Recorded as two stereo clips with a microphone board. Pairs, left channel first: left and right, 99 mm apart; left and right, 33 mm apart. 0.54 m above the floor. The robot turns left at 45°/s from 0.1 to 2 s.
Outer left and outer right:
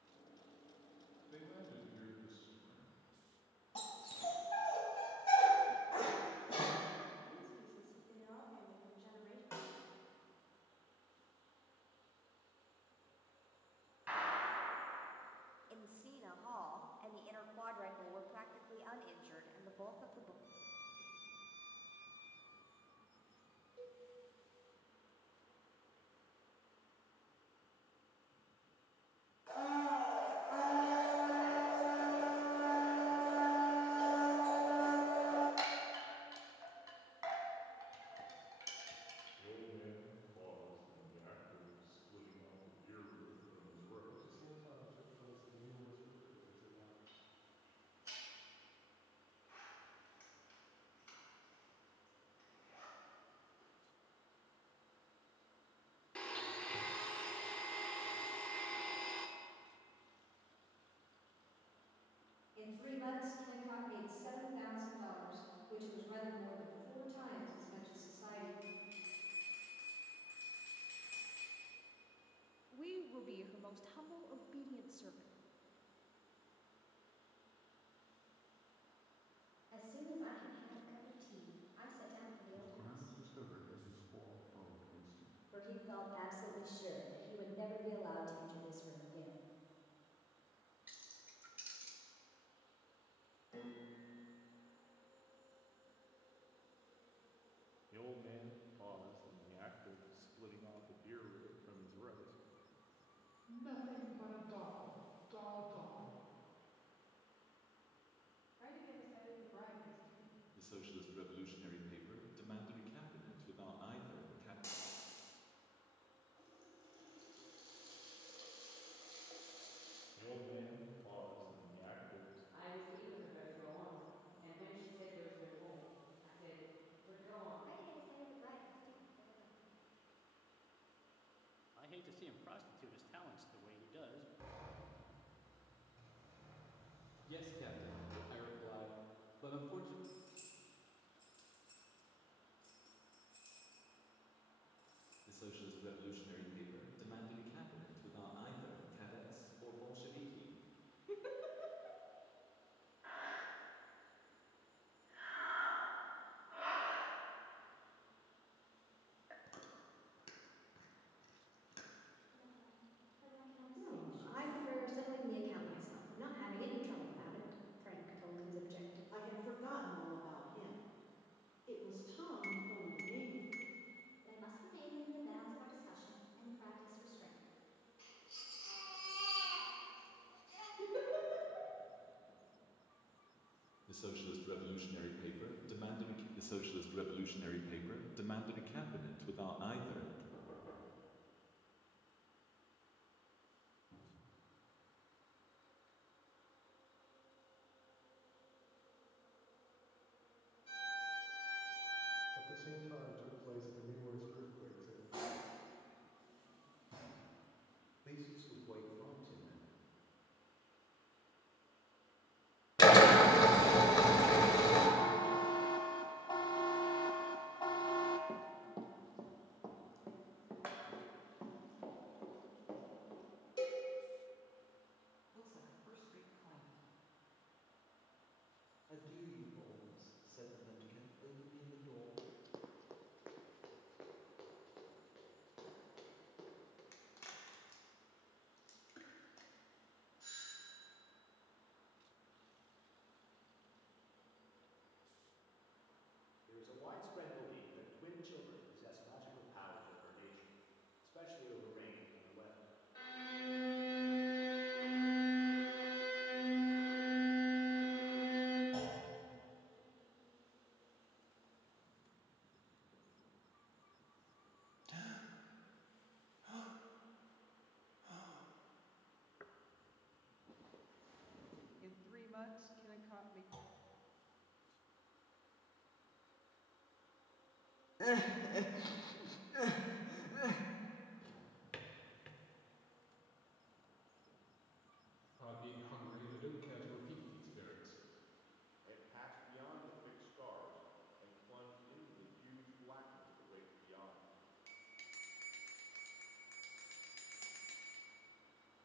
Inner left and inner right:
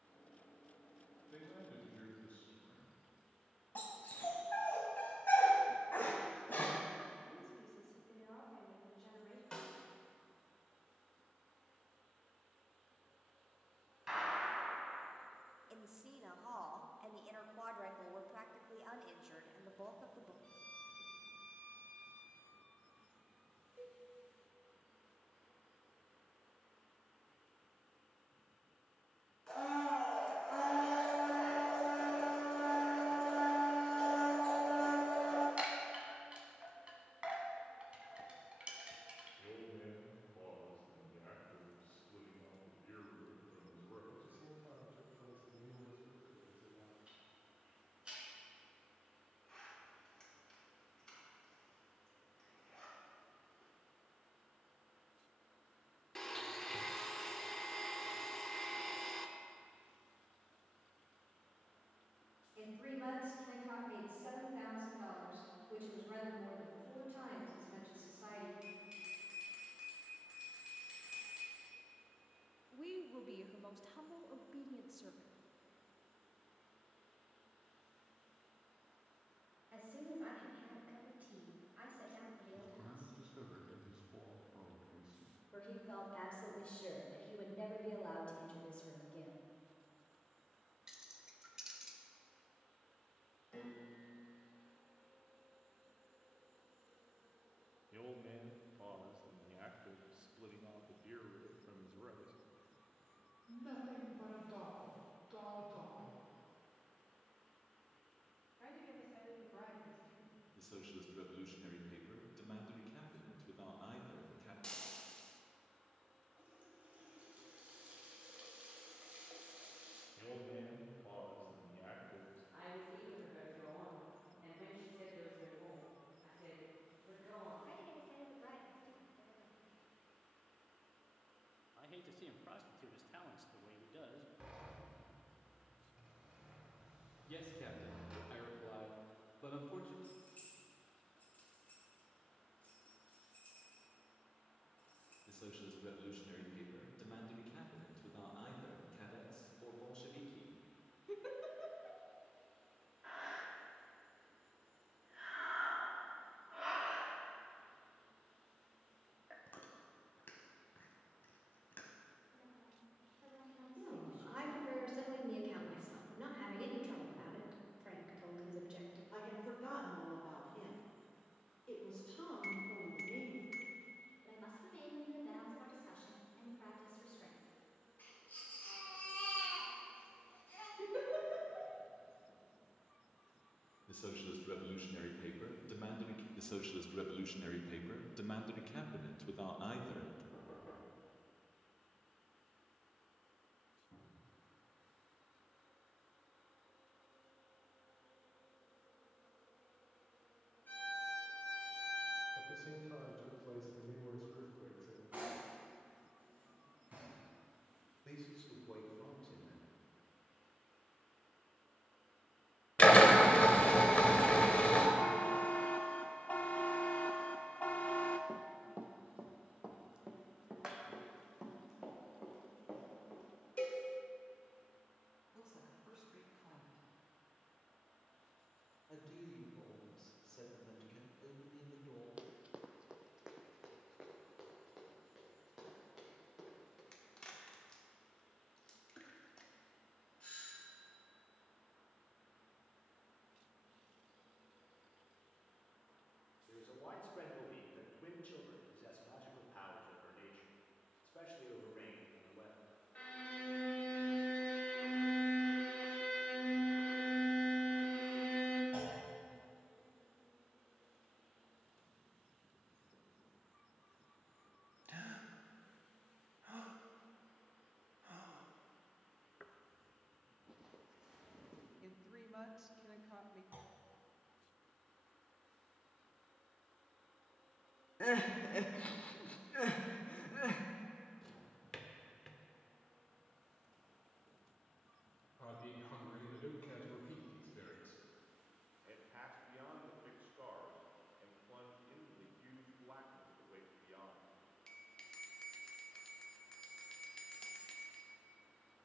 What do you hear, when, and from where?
1.3 s a man speaking: 160° left, 3.5 m; by 3.0 s 130° left, 3.5 m
3.8 s a dog barking: 70° left (ahead or behind), 1.6 m
7.2 s a woman speaking: 5° left (ahead or behind), 2 m
9.5 s a snare drum: 25° left (ahead or behind), 0.9 m
14.1 s a gunshot: 15° right (ahead or behind), 1.6 m
15.7 s a woman speaking: 15° right (ahead or behind), 0.7 m
20.4 s a violin: 25° left (ahead or behind), 1.0 m
23.8 s a cowbell: 65° right (ahead or behind), 1.7 m
29.5 s a blender: 15° left (ahead or behind), 2.5 m
35.6 s a chime: 35° right (ahead or behind), 1.6 m
39.4 s a man speaking: 45° left (ahead or behind), 1.8 m
44.1 s a man speaking: 65° right (ahead or behind), 2.5 m
47.1 s ticking: 30° right (ahead or behind), 4 m
49.5 s a zipper: 20° left (ahead or behind), 3.5 m
56.1 s a blender: 10° left (ahead or behind), 0.7 m
62.5 s a woman speaking: 75° right (ahead or behind), 3.5 m
68.6 s a bell: 25° right (ahead or behind), 3 m
72.7 s a woman speaking: 5° right (ahead or behind), 0.6 m
79.7 s a woman speaking: 55° right (ahead or behind), 2.5 m
82.5 s a man speaking: 30° right (ahead or behind), 0.9 m
85.5 s a woman speaking: 40° left (ahead or behind), 1.7 m
90.9 s keys jangling: 20° right (ahead or behind), 1.0 m
93.5 s a piano: 40° left (ahead or behind), 2.5 m
97.9 s a man speaking: 30° right (ahead or behind), 0.7 m
103.5 s a woman speaking: 10° right (ahead or behind), 1.5 m
108.6 s a woman speaking: 35° left (ahead or behind), 3 m
110.5 s a man speaking: 10° left (ahead or behind), 1.3 m
114.6 s frying: 25° left (ahead or behind), 0.6 m
116.4 s a running tap: 50° right (ahead or behind), 1.8 m
120.2 s a man speaking: 60° left (ahead or behind), 2 m
122.5 s a woman speaking: 45° right (ahead or behind), 4 m
127.7 s a woman speaking: 40° left (ahead or behind), 2.0 m
131.8 s a man speaking: centre (ahead or behind), 0.7 m
134.4 s a sliding door: 30° right (ahead or behind), 1.1 m
137.2 s a man speaking: 45° left (ahead or behind), 1.5 m
140.0 s keys jangling: 55° left (ahead or behind), 2.5 m
145.3 s a man speaking: 30° left (ahead or behind), 1.9 m
151.1 s a giggle: 15° left (ahead or behind), 1.0 m
153.0 s breathing: 15° right (ahead or behind), 1.3 m
159.5 s chewing: 75° left (ahead or behind), 1.1 m
162.3 s a woman speaking: 60° right (ahead or behind), 1.3 m
163.8 s a woman speaking: 30° right (ahead or behind), 2.5 m
169.1 s a woman speaking: 30° left (ahead or behind), 1.6 m
172.4 s a microwave: centre (ahead or behind), 0.8 m
174.2 s a woman speaking: 40° left (ahead or behind), 1.8 m
178.0 s a baby crying: 70° left (ahead or behind), 3 m
180.8 s a giggle: 65° right (ahead or behind), 3 m
183.9 s a man speaking: 55° left (ahead or behind), 1.3 m
186.3 s a man speaking: 20° left (ahead or behind), 0.8 m
190.3 s knocking: 25° left (ahead or behind), 3 m
193.9 s a cupboard door: 80° left, 2 m
200.7 s a violin: 80° left, 2.5 m
202.3 s a man speaking: 5° left (ahead or behind), 2.5 m
205.1 s cutlery clinking: 55° right (ahead or behind), 3 m
208.1 s a man speaking: 25° left (ahead or behind), 2 m
212.8 s a drill: 40° left (ahead or behind), 1.1 m
215.0 s a buzzer: 50° left (ahead or behind), 0.5 m
218.3 s running footsteps: 55° right (ahead or behind), 0.9 m; by 223.2 s 5° right (ahead or behind), 3 m
223.6 s a cowbell: 50° left (ahead or behind), 2 m
225.3 s a woman speaking: 20° right (ahead or behind), 3.5 m
228.9 s a woman speaking: 15° left (ahead or behind), 1.9 m
232.2 s running footsteps: 40° right (ahead or behind), 0.7 m; by 236.8 s 5° right (ahead or behind), 5.5 m
236.9 s a crack: 25° left (ahead or behind), 1.3 m
240.2 s a doorbell: 40° left (ahead or behind), 2 m
246.5 s a man speaking: 50° left (ahead or behind), 2.0 m
252.9 s a violin: 45° left (ahead or behind), 1.7 m
258.7 s a clunk: 70° right (ahead or behind), 3 m
264.9 s a gasp: 75° right (ahead or behind), 0.8 m
269.4 s footsteps: 30° left (ahead or behind), 0.5 m; by 271.7 s 25° right (ahead or behind), 2.5 m
271.8 s a woman speaking: 10° right (ahead or behind), 0.7 m
273.5 s a clunk: 70° right (ahead or behind), 1.0 m
278.0 s crying: 40° left (ahead or behind), 0.6 m
281.2 s a drawer: 10° left (ahead or behind), 0.8 m
285.4 s a man speaking: 65° left (ahead or behind), 1.5 m
288.8 s a man speaking: 60° right (ahead or behind), 1.3 m
294.7 s a bell: 25° left (ahead or behind), 1.0 m